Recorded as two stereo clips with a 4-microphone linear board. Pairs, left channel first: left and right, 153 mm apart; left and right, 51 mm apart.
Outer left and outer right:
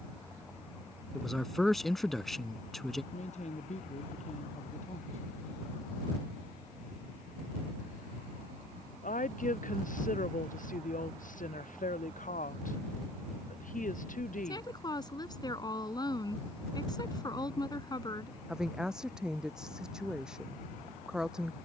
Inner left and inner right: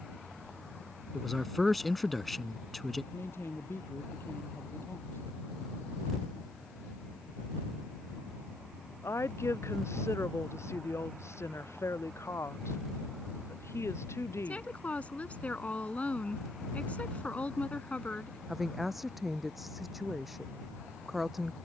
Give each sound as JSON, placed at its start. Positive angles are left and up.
{"t": 1.1, "sound": "a man speaking", "side_deg": 0}
{"t": 3.1, "sound": "a man speaking", "side_deg": 55}
{"t": 9.0, "sound": "a woman speaking", "side_deg": 65}
{"t": 14.4, "sound": "a woman speaking", "side_deg": 30}
{"t": 18.5, "sound": "a woman speaking", "side_deg": -5}